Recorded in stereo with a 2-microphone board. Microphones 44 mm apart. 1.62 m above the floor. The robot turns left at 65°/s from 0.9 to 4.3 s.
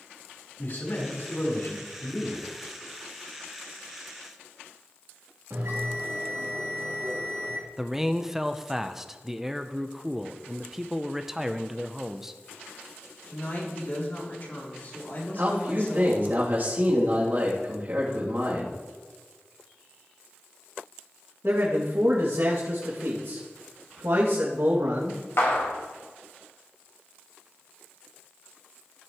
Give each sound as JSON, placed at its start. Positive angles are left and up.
{"t": 0.6, "sound": "a man speaking", "azimuth_deg": 130, "distance_m": 4.5}
{"t": 5.5, "sound": "a bell", "side_deg": -80, "distance_m": 3.5}
{"t": 7.8, "sound": "a man speaking", "side_deg": -10, "distance_m": 0.6}
{"t": 13.3, "sound": "a woman speaking", "side_deg": 50, "distance_m": 4.0}
{"t": 15.4, "sound": "a man speaking", "side_deg": -45, "distance_m": 3.0}
{"t": 21.4, "sound": "a man speaking", "side_deg": -75, "distance_m": 2.5}
{"t": 25.4, "sound": "a clap", "side_deg": 65, "distance_m": 2.0}